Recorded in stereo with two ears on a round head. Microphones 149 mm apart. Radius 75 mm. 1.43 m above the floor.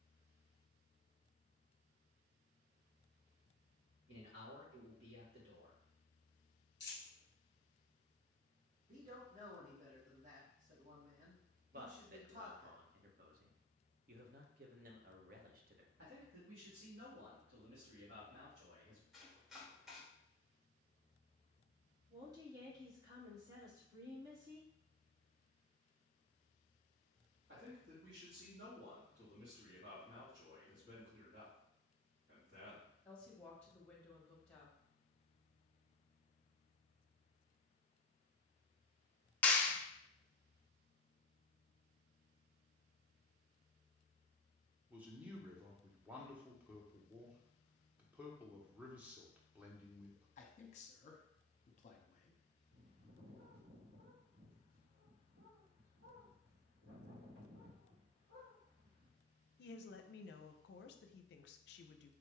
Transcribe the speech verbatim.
In an hour, it will be at the door. "We don't know any better than that," said one man. "You "But," should be Becky went taught on, better." interposing, "you have not given them a relish to their I food." think that we should see no one till the mystery about Mountjoy has Won't you Yankees come and set us free, Missy? I think that we should see no one till the mystery about Mountjoy has been cleared up. And then Elsie walked to the window and looked out. was a new river with wonderful purple water, the purple of river silt blending with... "I think, sir," replied Wag. "He has let me know, of course, that he thinks she would do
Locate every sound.
4.1 s a man speaking: 70° right (ahead or behind), 2 m
6.8 s a dropped coin: 20° left (ahead or behind), 2.0 m
8.9 s a man speaking: 45° right (ahead or behind), 1.8 m
11.7 s a man speaking: 55° right (ahead or behind), 0.8 m
16.0 s a man speaking: 75° right (ahead or behind), 2.0 m
19.1 s chopping: centre (ahead or behind), 1.3 m
22.1 s a woman speaking: 20° right (ahead or behind), 1.3 m
27.5 s a man speaking: 65° right (ahead or behind), 2.5 m
33.0 s a woman speaking: 10° left (ahead or behind), 1.5 m
39.4 s a clap: 10° left (ahead or behind), 0.7 m
44.9 s a man speaking: 10° right (ahead or behind), 0.9 m
50.4 s a man speaking: 45° left (ahead or behind), 0.7 m
52.7 s a bird: 75° right (ahead or behind), 2 m
59.6 s a woman speaking: 65° left (ahead or behind), 0.6 m